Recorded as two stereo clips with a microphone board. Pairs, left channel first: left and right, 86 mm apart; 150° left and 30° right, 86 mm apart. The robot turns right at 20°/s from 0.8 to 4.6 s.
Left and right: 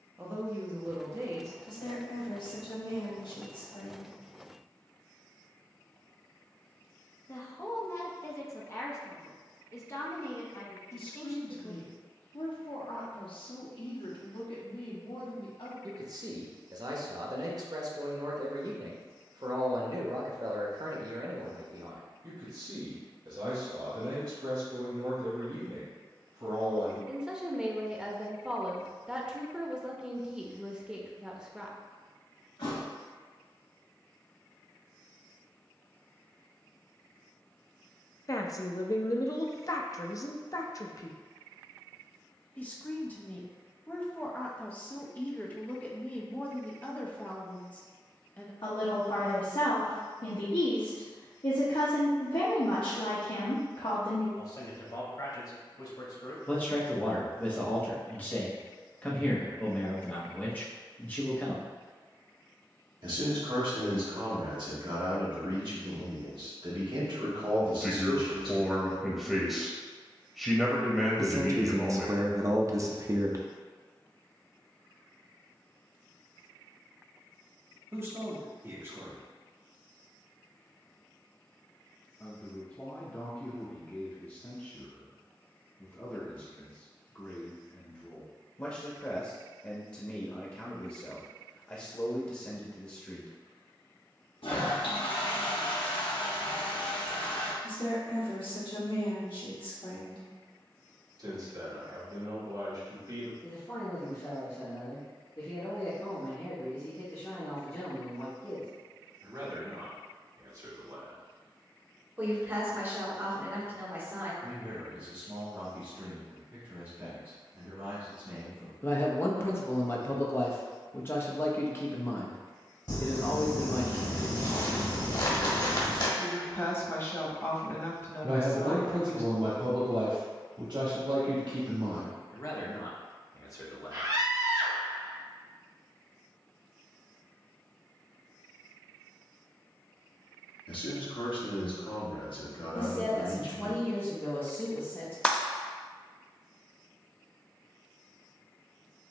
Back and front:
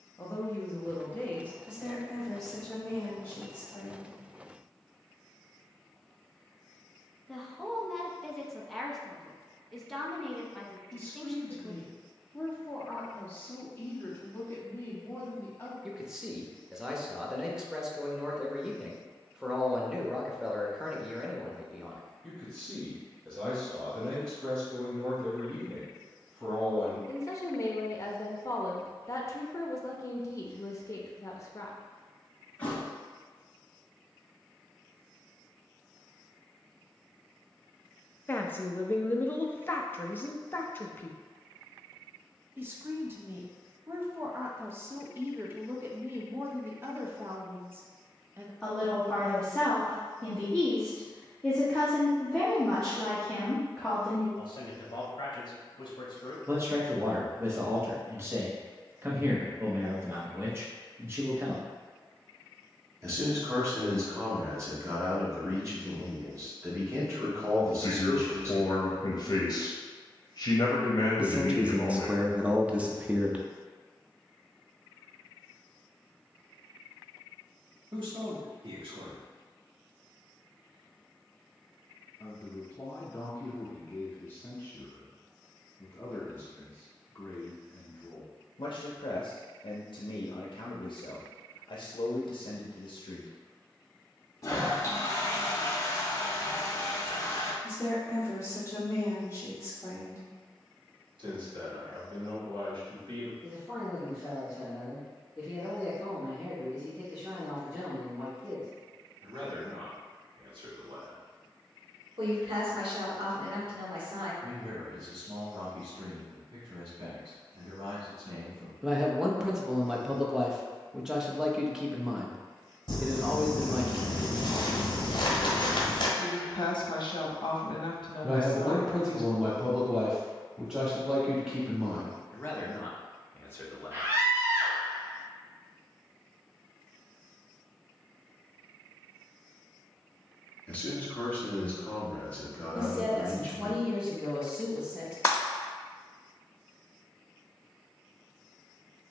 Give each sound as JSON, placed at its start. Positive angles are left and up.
{"t": 0.2, "sound": "a woman speaking", "azimuth_deg": -150, "distance_m": 0.8}
{"t": 1.7, "sound": "a woman speaking", "azimuth_deg": 50, "distance_m": 1.7}
{"t": 7.3, "sound": "a woman speaking", "azimuth_deg": 65, "distance_m": 0.8}
{"t": 10.9, "sound": "a woman speaking", "azimuth_deg": 85, "distance_m": 1.2}
{"t": 15.8, "sound": "a man speaking", "azimuth_deg": -110, "distance_m": 0.9}
{"t": 22.2, "sound": "a man speaking", "azimuth_deg": -95, "distance_m": 1.6}
{"t": 27.1, "sound": "a woman speaking", "azimuth_deg": -165, "distance_m": 0.6}
{"t": 32.6, "sound": "a thud", "azimuth_deg": 75, "distance_m": 1.8}
{"t": 38.3, "sound": "a woman speaking", "azimuth_deg": 100, "distance_m": 0.5}
{"t": 42.6, "sound": "a woman speaking", "azimuth_deg": 25, "distance_m": 0.7}
{"t": 48.6, "sound": "a woman speaking", "azimuth_deg": 70, "distance_m": 1.0}
{"t": 54.4, "sound": "a man speaking", "azimuth_deg": 125, "distance_m": 1.2}
{"t": 56.5, "sound": "a man speaking", "azimuth_deg": 25, "distance_m": 1.1}
{"t": 63.0, "sound": "a man speaking", "azimuth_deg": -85, "distance_m": 1.9}
{"t": 67.6, "sound": "a man speaking", "azimuth_deg": 175, "distance_m": 0.8}
{"t": 71.2, "sound": "a man speaking", "azimuth_deg": -95, "distance_m": 0.6}
{"t": 77.9, "sound": "a man speaking", "azimuth_deg": -30, "distance_m": 1.5}
{"t": 82.2, "sound": "a man speaking", "azimuth_deg": 130, "distance_m": 0.8}
{"t": 88.6, "sound": "a man speaking", "azimuth_deg": 150, "distance_m": 0.7}
{"t": 94.4, "sound": "a toilet flushing", "azimuth_deg": 95, "distance_m": 0.9}
{"t": 97.6, "sound": "a woman speaking", "azimuth_deg": 95, "distance_m": 1.6}
{"t": 101.2, "sound": "a man speaking", "azimuth_deg": -50, "distance_m": 1.9}
{"t": 103.4, "sound": "a man speaking", "azimuth_deg": 55, "distance_m": 1.5}
{"t": 109.2, "sound": "a man speaking", "azimuth_deg": -45, "distance_m": 1.9}
{"t": 112.2, "sound": "a woman speaking", "azimuth_deg": -25, "distance_m": 1.7}
{"t": 114.4, "sound": "a man speaking", "azimuth_deg": -25, "distance_m": 1.4}
{"t": 118.8, "sound": "a man speaking", "azimuth_deg": 50, "distance_m": 0.7}
{"t": 122.9, "sound": "crumpling", "azimuth_deg": 125, "distance_m": 1.1}
{"t": 126.2, "sound": "a woman speaking", "azimuth_deg": 150, "distance_m": 0.9}
{"t": 128.2, "sound": "a man speaking", "azimuth_deg": -110, "distance_m": 1.2}
{"t": 132.3, "sound": "a man speaking", "azimuth_deg": 105, "distance_m": 1.0}
{"t": 133.9, "sound": "a scream", "azimuth_deg": -75, "distance_m": 1.1}
{"t": 140.7, "sound": "a man speaking", "azimuth_deg": 80, "distance_m": 1.4}
{"t": 142.8, "sound": "a woman speaking", "azimuth_deg": 40, "distance_m": 1.1}
{"t": 145.2, "sound": "breaking glass", "azimuth_deg": 145, "distance_m": 0.6}